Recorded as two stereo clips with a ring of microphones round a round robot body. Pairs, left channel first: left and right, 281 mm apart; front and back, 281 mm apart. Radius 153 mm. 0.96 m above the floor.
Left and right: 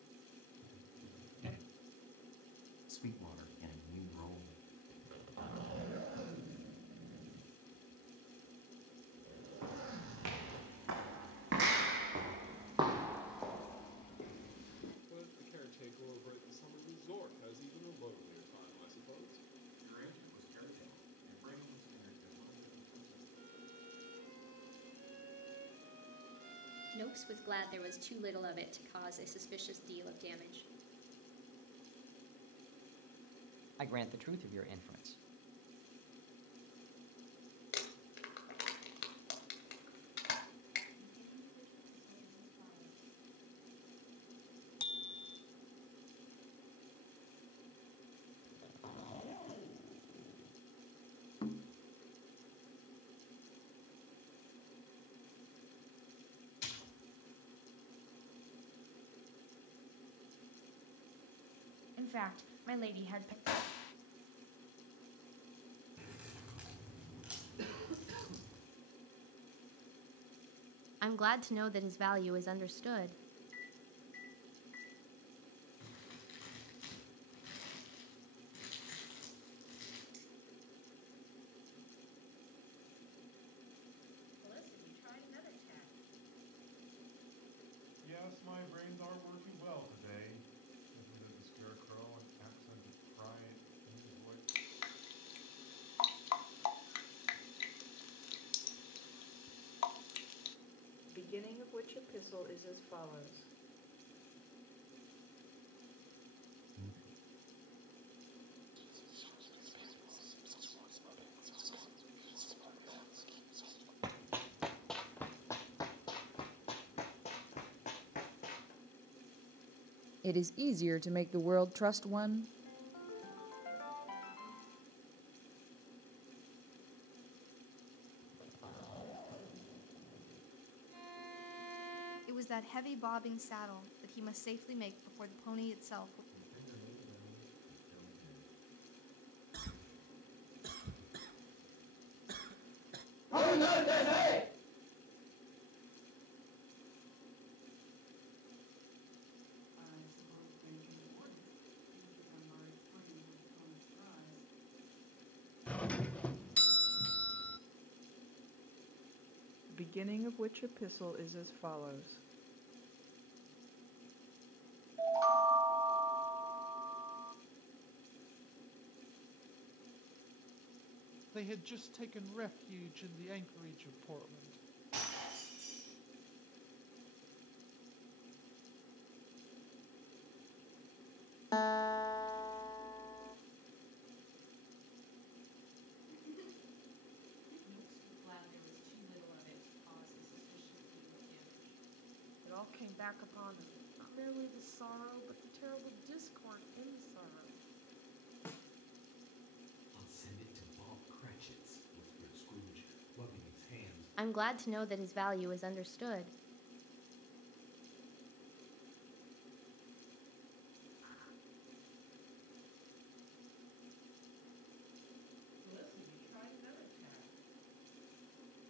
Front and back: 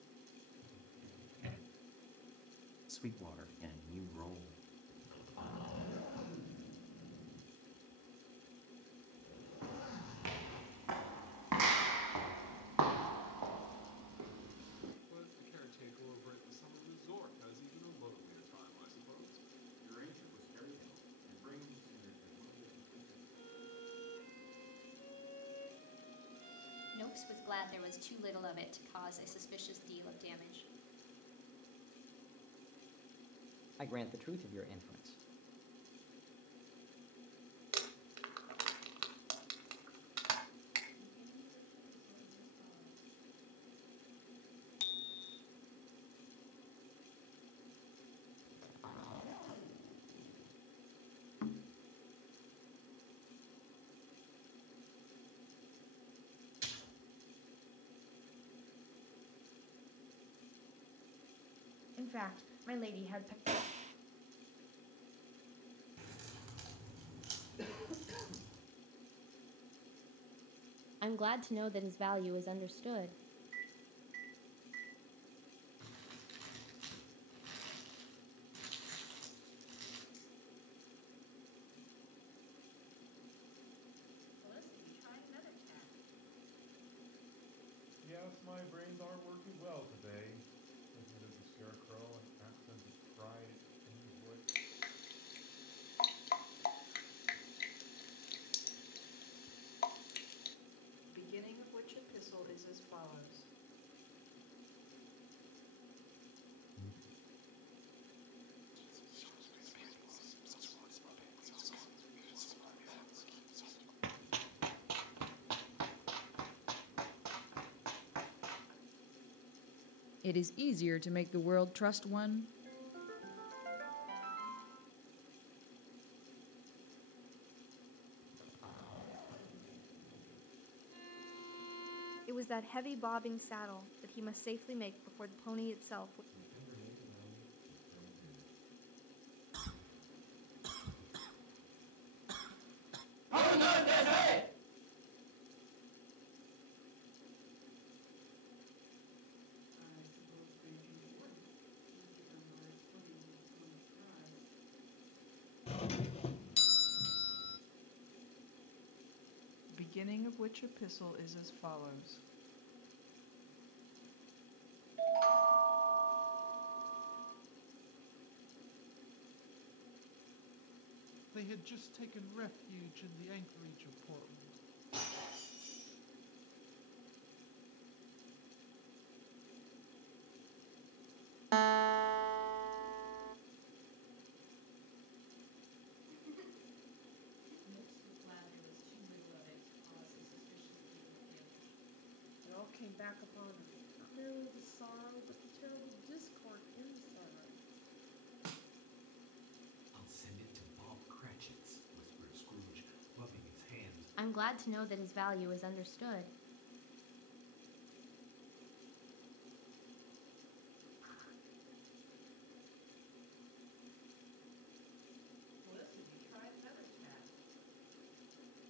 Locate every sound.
0.6 s a drawer: 165° right, 8.5 m
2.9 s a man speaking: 90° left, 2.5 m
4.9 s a zipper: 50° right, 4 m
9.6 s footsteps: 130° right, 5.5 m; by 14.9 s 140° left, 2.5 m
15.1 s a man speaking: 25° left, 3 m
19.8 s a man speaking: 100° right, 9.5 m
23.3 s a violin: 155° right, 5.5 m
26.9 s a woman speaking: 35° right, 2 m
33.8 s a man speaking: 90° right, 0.9 m
37.7 s crumpling: 150° left, 2 m
40.9 s a woman speaking: 110° right, 9.5 m
44.8 s a bicycle bell: 15° left, 2 m
48.5 s a zipper: 20° left, 0.9 m
51.4 s knocking: 20° left, 1.0 m
56.6 s a splash: 135° left, 6.5 m
62.0 s a woman speaking: 95° right, 1.7 m
63.5 s a gunshot: 115° left, 1.3 m
66.0 s keys jangling: 175° right, 4 m
67.6 s a cough: 90° right, 1.1 m
71.0 s a woman speaking: 115° right, 0.6 m
73.5 s a microwave: 175° left, 2 m
75.8 s crumpling: 145° left, 4.5 m
80.1 s keys jangling: 80° right, 6 m
84.4 s a woman speaking: 35° left, 3.5 m
88.0 s a man speaking: 95° right, 4.5 m
94.5 s dripping: 60° left, 1.2 m
101.1 s a woman speaking: 5° left, 3.5 m
106.8 s breathing: 40° right, 0.8 m
108.8 s whispering: 15° right, 1.1 m
114.0 s running footsteps: 160° right, 1.2 m; by 118.7 s 155° left, 3.5 m
120.2 s a woman speaking: 20° right, 0.5 m
122.7 s a ringtone: 125° left, 3 m
128.2 s a zipper: 15° left, 2 m
130.9 s a violin: 130° right, 7.5 m
132.3 s a woman speaking: 85° left, 1.0 m
136.3 s a man speaking: 140° right, 5 m
139.5 s a cough: 150° right, 1.0 m
143.3 s a shout: 170° left, 2.5 m
149.8 s a woman speaking: 120° right, 3.5 m
155.7 s a doorbell: 10° left, 0.6 m
159.7 s a woman speaking: 10° right, 1.2 m
165.0 s a chime: 160° right, 0.5 m
171.3 s a man speaking: 5° right, 1.2 m
174.9 s breaking glass: 105° right, 7.5 m
181.5 s a guitar: 170° left, 0.7 m
186.1 s a giggle: 160° left, 6 m
187.7 s a woman speaking: 125° right, 8 m
192.4 s a woman speaking: 65° right, 1.7 m
198.4 s a snare drum: 170° left, 0.9 m
199.9 s a man speaking: 160° left, 4 m
204.2 s a woman speaking: straight ahead, 1.1 m
211.0 s a whoosh: 155° right, 8.5 m
215.6 s a woman speaking: 160° right, 9.5 m